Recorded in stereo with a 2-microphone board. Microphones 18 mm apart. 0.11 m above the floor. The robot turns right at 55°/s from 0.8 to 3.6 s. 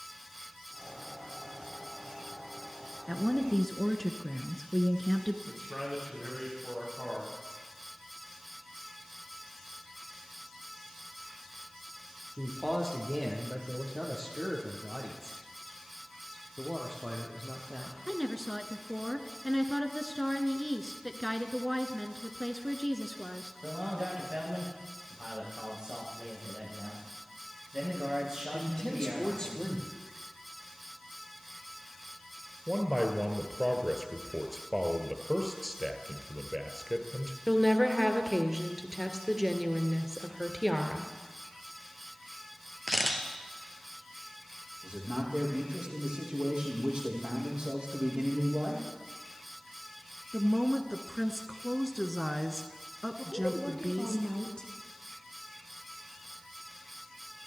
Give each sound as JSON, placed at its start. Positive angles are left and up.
{"t": 3.1, "sound": "a woman speaking", "side_deg": 5, "distance_m": 1.2}
{"t": 5.5, "sound": "a man speaking", "side_deg": 30, "distance_m": 7.0}
{"t": 12.4, "sound": "a man speaking", "side_deg": 10, "distance_m": 3.5}
{"t": 16.6, "sound": "a man speaking", "side_deg": 15, "distance_m": 3.0}
{"t": 18.1, "sound": "a woman speaking", "side_deg": 0, "distance_m": 1.2}
{"t": 23.6, "sound": "a man speaking", "side_deg": -45, "distance_m": 9.0}
{"t": 28.5, "sound": "a man speaking", "side_deg": 45, "distance_m": 3.5}
{"t": 32.7, "sound": "a man speaking", "side_deg": -5, "distance_m": 1.7}
{"t": 37.5, "sound": "a woman speaking", "side_deg": -10, "distance_m": 1.6}
{"t": 42.9, "sound": "a camera shutter", "side_deg": -5, "distance_m": 1.7}
{"t": 44.8, "sound": "a man speaking", "side_deg": -65, "distance_m": 5.5}
{"t": 50.3, "sound": "a woman speaking", "side_deg": 5, "distance_m": 1.1}
{"t": 53.2, "sound": "a woman speaking", "side_deg": 50, "distance_m": 2.5}